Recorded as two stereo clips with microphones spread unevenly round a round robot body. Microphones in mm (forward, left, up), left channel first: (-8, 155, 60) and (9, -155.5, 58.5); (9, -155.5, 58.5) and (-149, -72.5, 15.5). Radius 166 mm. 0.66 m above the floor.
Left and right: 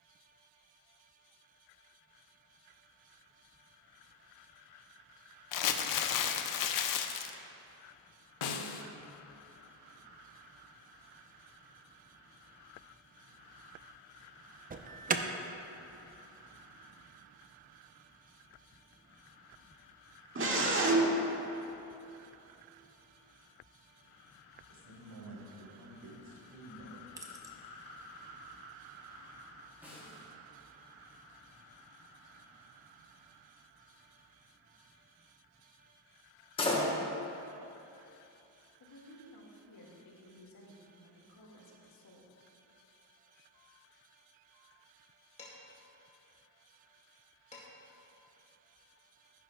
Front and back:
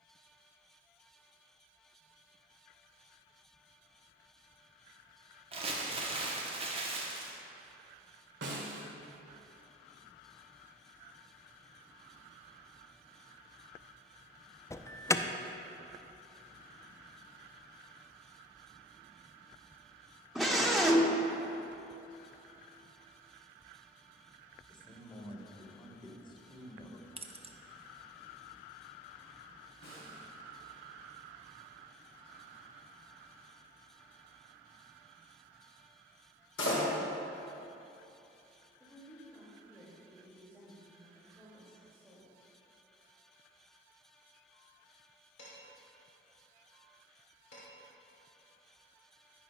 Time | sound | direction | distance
5.5 | crumpling | 100° left | 0.7 m
8.4 | a snare drum | 110° left | 0.8 m
14.7 | an alarm | 115° right | 0.6 m
20.4 | a scream | 130° right | 1.7 m
24.7 | a man speaking | 95° right | 2 m
27.2 | keys jangling | 165° right | 0.9 m
29.8 | a snare drum | straight ahead | 3 m
36.6 | a door slam | 20° left | 1.3 m
38.8 | a woman speaking | 65° left | 1.9 m
45.4 | dishes clattering | 25° left | 2 m